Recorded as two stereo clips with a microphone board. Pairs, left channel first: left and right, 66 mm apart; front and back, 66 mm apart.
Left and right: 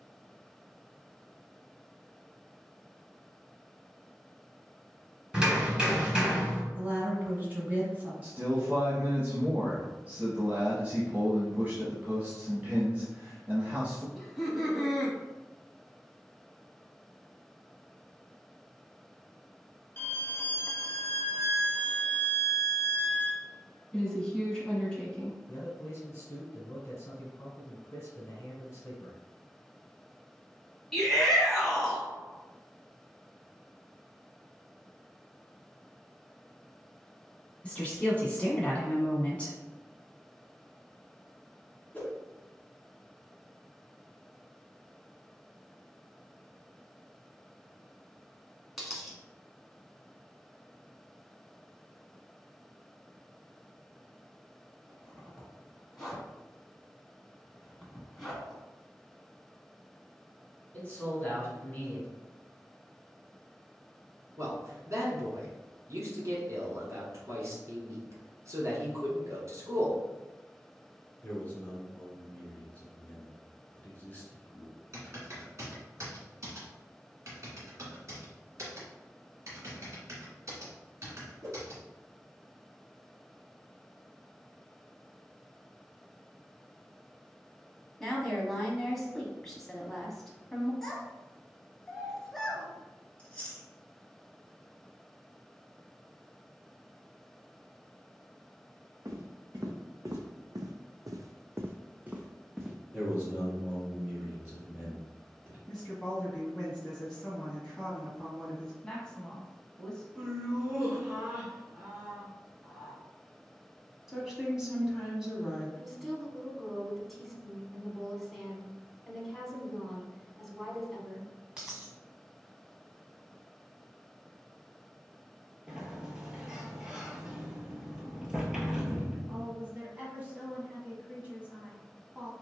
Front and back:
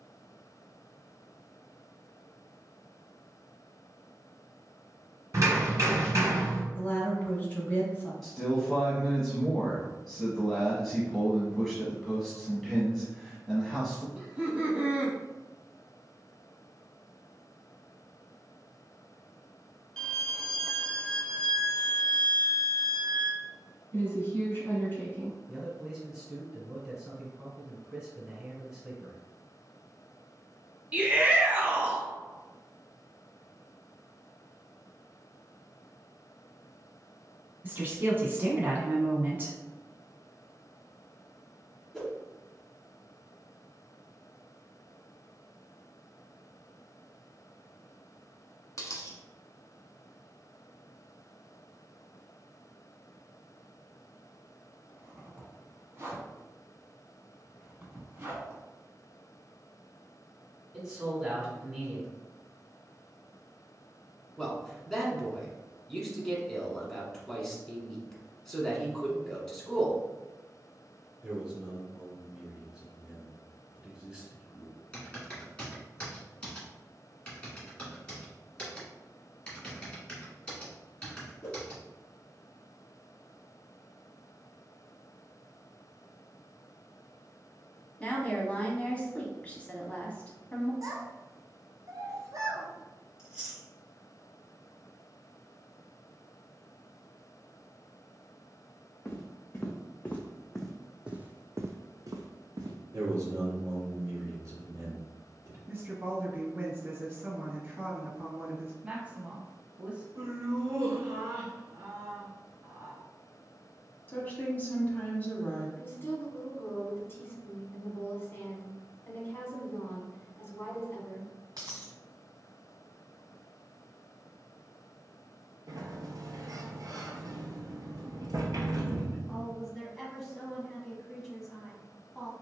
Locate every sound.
5.3 s hammering: 165° right, 1.9 m
6.8 s a woman speaking: 45° right, 1.5 m
8.2 s a man speaking: 85° right, 1.1 m
14.2 s laughter: 170° left, 1.5 m
20.0 s a violin: 65° left, 0.5 m
23.9 s a woman speaking: 15° left, 1.8 m
25.5 s a man speaking: 115° left, 2.0 m
30.9 s a shout: 165° left, 1.2 m
37.6 s a woman speaking: 145° left, 1.3 m
41.9 s a whoosh: 75° left, 1.4 m
48.8 s a dropped coin: 5° right, 0.9 m
54.9 s a zipper: 175° left, 1.4 m
60.7 s a man speaking: 115° left, 1.7 m
64.4 s a man speaking: 80° right, 1.5 m
71.2 s a man speaking: 115° left, 1.4 m
74.9 s typing on a keyboard: 70° right, 1.7 m
81.4 s a whoosh: 50° right, 1.9 m
88.0 s a woman speaking: 10° left, 1.0 m
90.8 s a child speaking: 175° left, 1.4 m
93.2 s chewing: 120° left, 1.2 m
99.0 s footsteps: 55° right, 1.3 m; by 102.8 s 175° right, 1.0 m
102.9 s a man speaking: 165° right, 1.3 m
105.7 s a woman speaking: 170° left, 1.4 m
108.8 s a woman speaking: 145° left, 1.0 m
110.2 s laughter: 160° right, 1.5 m
114.1 s a woman speaking: 15° right, 1.2 m
115.8 s a woman speaking: straight ahead, 1.3 m
121.6 s a dropped coin: 170° right, 1.7 m
125.7 s a sliding door: 170° right, 0.8 m
129.3 s a woman speaking: 90° right, 1.5 m